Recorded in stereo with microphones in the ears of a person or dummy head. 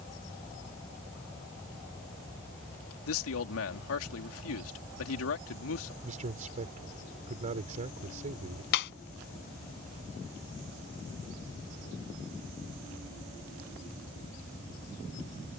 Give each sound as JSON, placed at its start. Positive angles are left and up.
{"t": 3.1, "sound": "a man speaking", "side_deg": 85}
{"t": 6.0, "sound": "a man speaking", "side_deg": -40}
{"t": 8.7, "sound": "breaking glass", "side_deg": 60}